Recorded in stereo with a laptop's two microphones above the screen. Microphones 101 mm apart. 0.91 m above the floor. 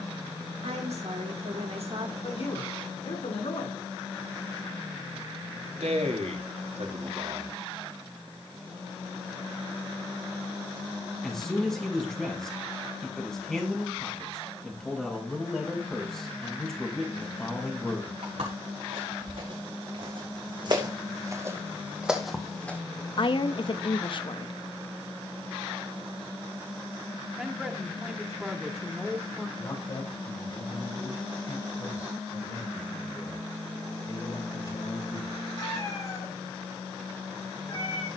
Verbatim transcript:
I am sorry for when I saw it for you. You're from the north. 네, 사진입니다. As soon as he was dressed, he put his hands in his pockets and pulled out a little leather purse on which were written the following words. Iron is an English word. Ben Breton pointed Fargo to an old front.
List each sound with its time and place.
0.6 s a woman speaking: 80° right, 2 m; by 2.1 s 65° right (ahead or behind), 2 m
2.2 s a man speaking: 60° left (ahead or behind), 9.5 m
5.8 s a man speaking: 75° right (ahead or behind), 1.7 m
11.2 s a man speaking: 5° left (ahead or behind), 6 m
18.2 s footsteps: 70° right (ahead or behind), 6 m; by 22.8 s 15° left (ahead or behind), 2.5 m
23.2 s a woman speaking: 50° left (ahead or behind), 1.0 m
27.4 s a man speaking: 5° right (ahead or behind), 2.5 m
29.6 s a man speaking: 30° left (ahead or behind), 9.5 m
35.6 s a cat meowing: 35° left (ahead or behind), 9 m